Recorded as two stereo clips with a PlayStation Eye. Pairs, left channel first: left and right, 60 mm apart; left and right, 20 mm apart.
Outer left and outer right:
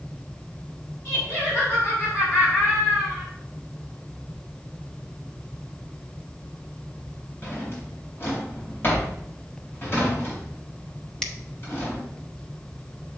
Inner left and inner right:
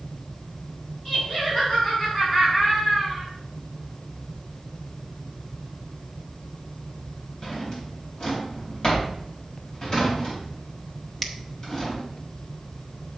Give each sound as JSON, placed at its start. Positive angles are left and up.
{"t": 1.1, "sound": "laughter", "side_deg": 45, "distance_m": 4.5}
{"t": 7.4, "sound": "a drawer", "side_deg": 40, "distance_m": 3.0}
{"t": 11.2, "sound": "a finger snap", "side_deg": 15, "distance_m": 0.7}